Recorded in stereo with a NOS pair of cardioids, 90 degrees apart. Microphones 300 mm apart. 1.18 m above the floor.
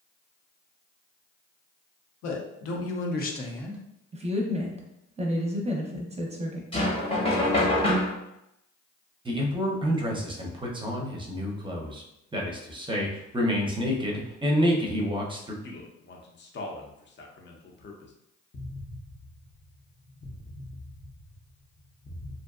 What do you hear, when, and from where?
2.2 s a man speaking: 70° left, 0.9 m; by 3.8 s 10° right, 0.5 m
4.1 s a woman speaking: 20° right, 0.7 m
6.7 s knocking: 20° left, 0.9 m
9.2 s a man speaking: 15° right, 0.6 m
15.6 s a man speaking: 40° left, 0.7 m
18.5 s an explosion: 25° left, 0.6 m